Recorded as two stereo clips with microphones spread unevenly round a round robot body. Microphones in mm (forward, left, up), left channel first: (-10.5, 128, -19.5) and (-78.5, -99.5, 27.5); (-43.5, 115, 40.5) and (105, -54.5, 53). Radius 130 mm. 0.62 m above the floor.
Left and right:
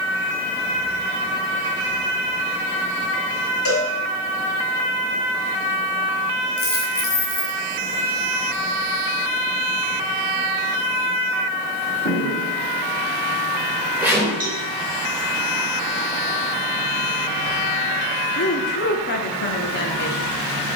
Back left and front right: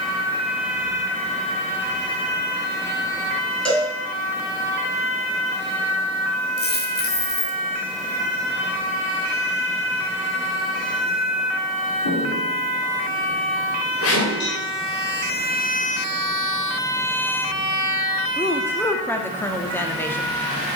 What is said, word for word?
True, true, cried the colonel with animation.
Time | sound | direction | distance
3.6 | a cowbell | 45° left | 3.5 m
6.6 | a dropped coin | 85° left | 3 m
12.1 | footsteps | 140° left | 4 m
14.4 | a cowbell | straight behind | 4 m
18.4 | a woman speaking | 55° left | 0.9 m